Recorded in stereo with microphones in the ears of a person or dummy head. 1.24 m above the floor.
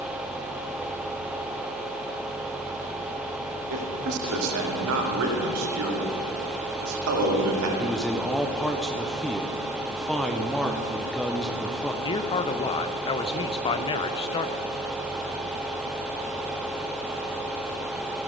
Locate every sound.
3.7 s a man speaking: 85° right, 3 m
7.8 s a man speaking: 5° right (ahead or behind), 0.7 m
12.0 s a man speaking: 20° left (ahead or behind), 0.7 m